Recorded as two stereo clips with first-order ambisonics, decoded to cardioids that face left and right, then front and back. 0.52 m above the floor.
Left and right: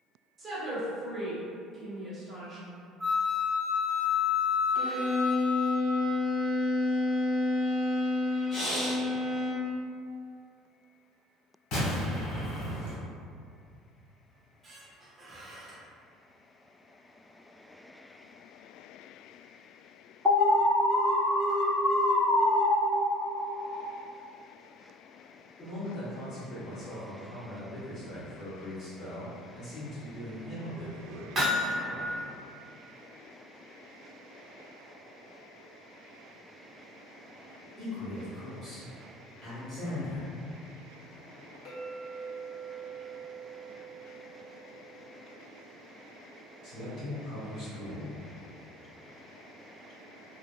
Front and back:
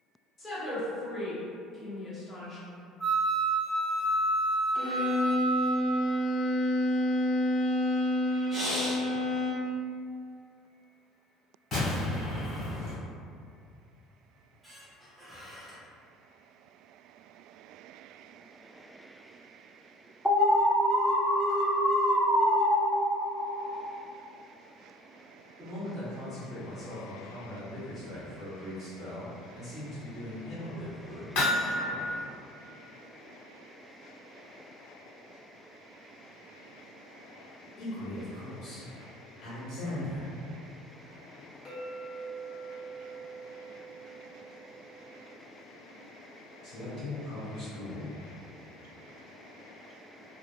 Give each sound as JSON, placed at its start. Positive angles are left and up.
{"t": 0.4, "sound": "a woman speaking", "azimuth_deg": -40, "distance_m": 0.8}
{"t": 3.0, "sound": "a flute", "azimuth_deg": -15, "distance_m": 0.7}
{"t": 4.7, "sound": "a violin", "azimuth_deg": -20, "distance_m": 1.9}
{"t": 8.5, "sound": "breathing", "azimuth_deg": 110, "distance_m": 1.5}
{"t": 11.7, "sound": "an explosion", "azimuth_deg": 65, "distance_m": 1.6}
{"t": 14.3, "sound": "a squeak", "azimuth_deg": -95, "distance_m": 0.6}
{"t": 20.2, "sound": "an alarm", "azimuth_deg": -105, "distance_m": 1.8}
{"t": 25.6, "sound": "a man speaking", "azimuth_deg": 100, "distance_m": 1.3}
{"t": 31.4, "sound": "hammering", "azimuth_deg": -20, "distance_m": 1.3}
{"t": 37.8, "sound": "a man speaking", "azimuth_deg": -10, "distance_m": 1.7}
{"t": 41.6, "sound": "a clink", "azimuth_deg": 60, "distance_m": 0.8}
{"t": 46.6, "sound": "a man speaking", "azimuth_deg": 70, "distance_m": 1.9}